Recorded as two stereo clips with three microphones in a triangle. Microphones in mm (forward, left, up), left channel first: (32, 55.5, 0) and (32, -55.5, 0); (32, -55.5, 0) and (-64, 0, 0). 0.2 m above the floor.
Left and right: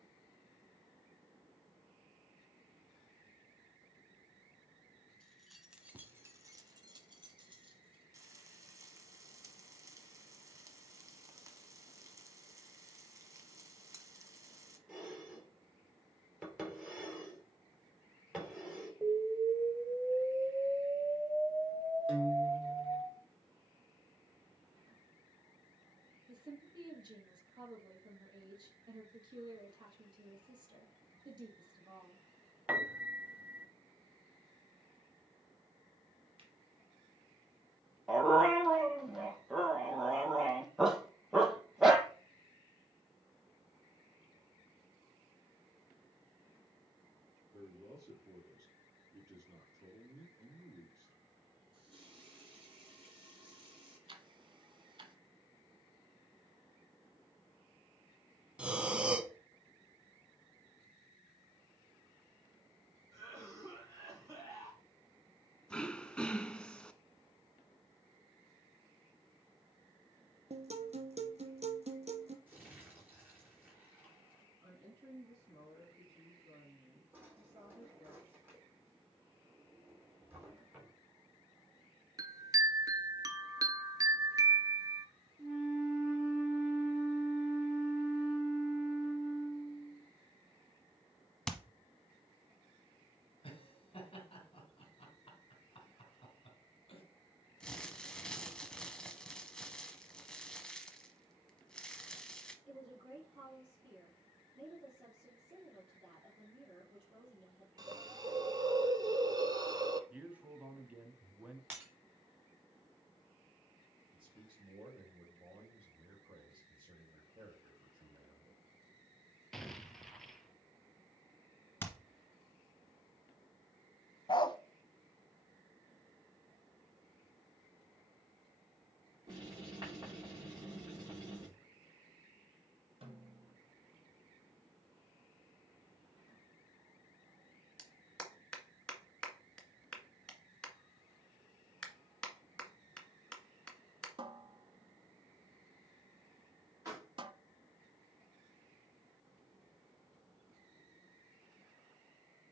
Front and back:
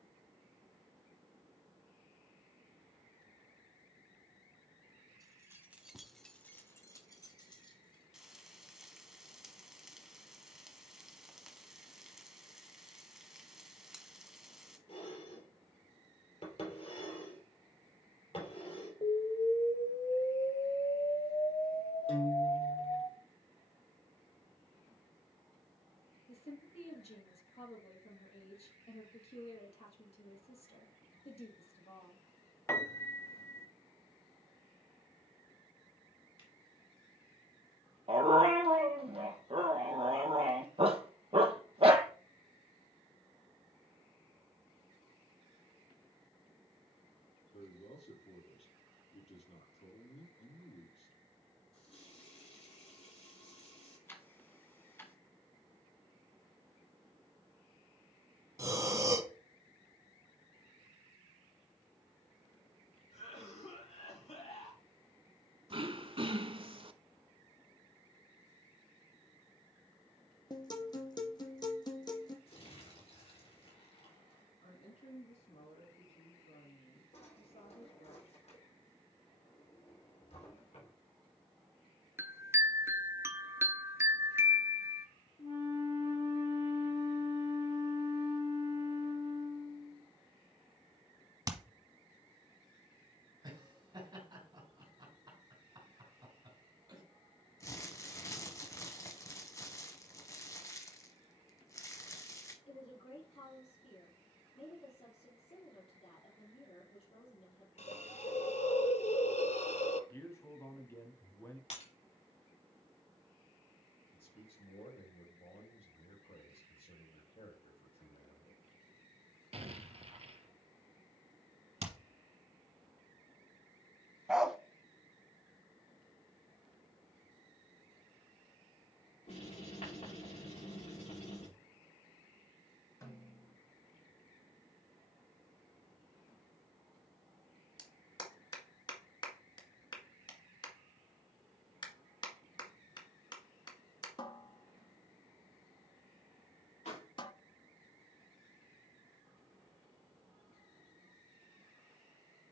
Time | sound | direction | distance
5.2 | keys jangling | 165° left | 1.1 m
8.1 | frying | 130° right | 1.2 m
14.9 | dishes clattering | 5° right | 3 m
19.0 | an explosion | 5° right | 3 m
22.1 | a guitar | 10° right | 3 m
26.3 | a woman speaking | 45° right | 3 m
32.7 | a piano | 40° right | 1.2 m
36.4 | a finger snap | 65° right | 2.5 m
38.1 | a dog barking | 175° right | 1.6 m
47.5 | a man speaking | 30° right | 5 m
51.7 | a running tap | 50° right | 4 m
54.1 | ticking | 95° right | 1.2 m
58.6 | breathing | 165° right | 0.9 m
63.1 | a cough | 30° right | 4.5 m
65.7 | throat clearing | 170° left | 0.6 m
70.5 | a guitar | 85° right | 1.2 m
72.5 | crumpling | 20° right | 4 m
74.6 | a woman speaking | 35° right | 5.5 m
77.1 | a drawer | 20° right | 4 m
82.2 | a chime | 145° right | 0.9 m
85.4 | a flute | 15° right | 6 m
91.5 | hammering | 170° left | 1.3 m
93.4 | laughter | 110° left | 3 m
97.6 | crumpling | 10° left | 1.1 m
102.7 | a woman speaking | 45° right | 4 m
107.8 | a hiss | 35° right | 0.7 m
110.1 | a man speaking | 35° right | 1.2 m
111.7 | breaking glass | 20° right | 4 m
114.1 | a man speaking | 50° right | 4.5 m
119.5 | an explosion | 175° left | 0.9 m
121.8 | hammering | 155° left | 1.6 m
124.3 | a dog barking | 65° left | 0.5 m
129.3 | writing | 40° right | 5.5 m
133.0 | a snare drum | 90° right | 2.5 m
137.8 | a clap | 10° left | 1.7 m
144.2 | a cupboard door | 65° right | 0.5 m
146.8 | a pop | 30° right | 5 m